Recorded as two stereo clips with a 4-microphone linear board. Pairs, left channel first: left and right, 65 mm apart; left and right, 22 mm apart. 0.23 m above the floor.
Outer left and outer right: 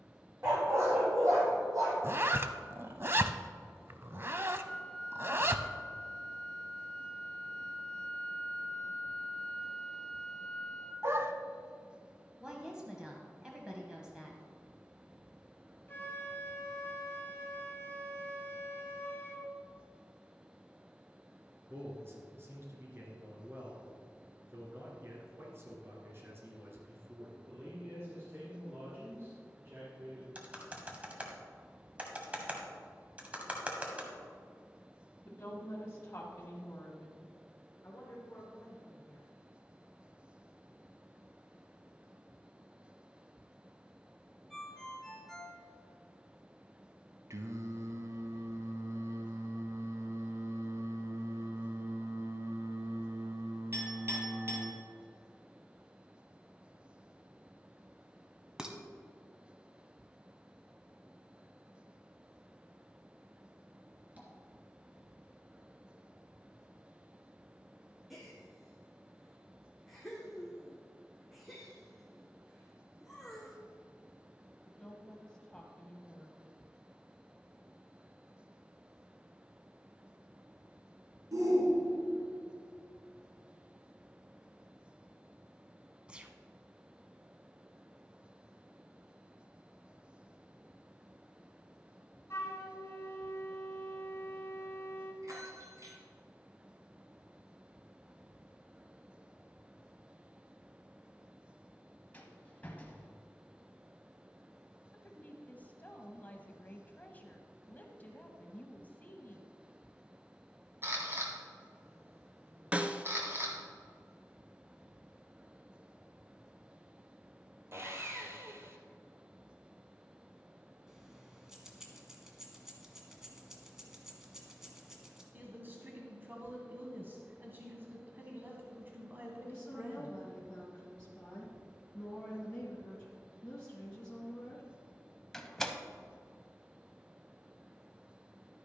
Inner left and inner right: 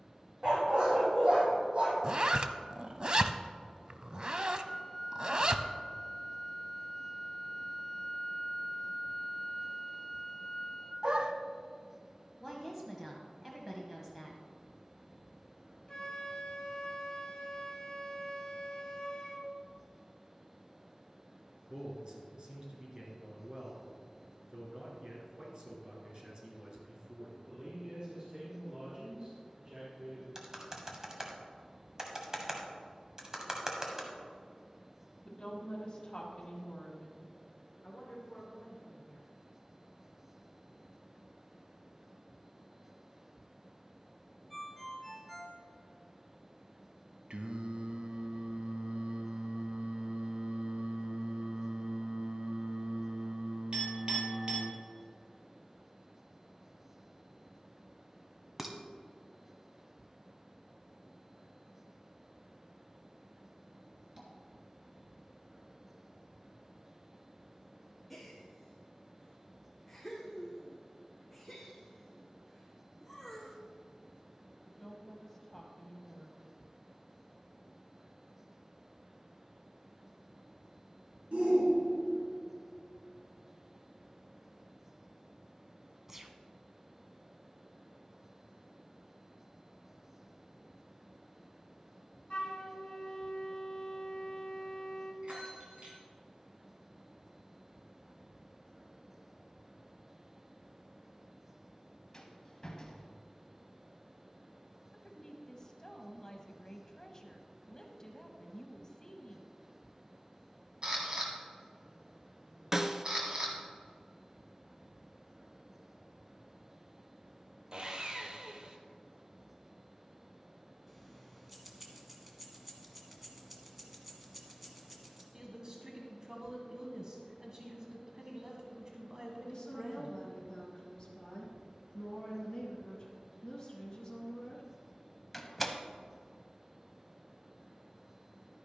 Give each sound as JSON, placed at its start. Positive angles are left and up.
{"t": 0.4, "sound": "a dog barking", "side_deg": -40, "distance_m": 4.0}
{"t": 2.0, "sound": "a zipper", "side_deg": -40, "distance_m": 0.5}
{"t": 4.7, "sound": "a flute", "side_deg": 15, "distance_m": 0.7}
{"t": 11.0, "sound": "a dog barking", "side_deg": -40, "distance_m": 0.7}
{"t": 12.4, "sound": "a woman speaking", "side_deg": -15, "distance_m": 1.2}
{"t": 15.9, "sound": "a flute", "side_deg": 30, "distance_m": 1.6}
{"t": 21.7, "sound": "a man speaking", "side_deg": -40, "distance_m": 2.5}
{"t": 27.5, "sound": "a man speaking", "side_deg": -40, "distance_m": 4.0}
{"t": 30.4, "sound": "typing on a keyboard", "side_deg": -20, "distance_m": 1.5}
{"t": 35.2, "sound": "a woman speaking", "side_deg": 30, "distance_m": 1.7}
{"t": 37.8, "sound": "a woman speaking", "side_deg": 35, "distance_m": 2.5}
{"t": 44.5, "sound": "a ringtone", "side_deg": 5, "distance_m": 3.0}
{"t": 47.3, "sound": "singing", "side_deg": -50, "distance_m": 0.8}
{"t": 53.7, "sound": "a clink", "side_deg": -40, "distance_m": 3.5}
{"t": 58.6, "sound": "dishes clattering", "side_deg": -10, "distance_m": 1.0}
{"t": 64.2, "sound": "tapping", "side_deg": -20, "distance_m": 2.5}
{"t": 68.1, "sound": "a gasp", "side_deg": 0, "distance_m": 2.5}
{"t": 74.7, "sound": "a woman speaking", "side_deg": 15, "distance_m": 1.2}
{"t": 81.3, "sound": "a shout", "side_deg": -65, "distance_m": 2.5}
{"t": 86.1, "sound": "a gunshot", "side_deg": -15, "distance_m": 0.8}
{"t": 92.3, "sound": "a flute", "side_deg": 40, "distance_m": 1.8}
{"t": 95.2, "sound": "a bell", "side_deg": -55, "distance_m": 3.0}
{"t": 102.1, "sound": "a rattle", "side_deg": 25, "distance_m": 1.3}
{"t": 104.9, "sound": "a woman speaking", "side_deg": 25, "distance_m": 1.2}
{"t": 110.8, "sound": "a camera shutter", "side_deg": -35, "distance_m": 2.0}
{"t": 112.7, "sound": "a snare drum", "side_deg": -20, "distance_m": 0.5}
{"t": 117.7, "sound": "sawing", "side_deg": -40, "distance_m": 1.2}
{"t": 120.9, "sound": "keys jangling", "side_deg": -5, "distance_m": 1.6}
{"t": 125.3, "sound": "a man speaking", "side_deg": -30, "distance_m": 1.6}
{"t": 129.4, "sound": "a woman speaking", "side_deg": 20, "distance_m": 2.0}
{"t": 135.3, "sound": "a door slam", "side_deg": 10, "distance_m": 0.8}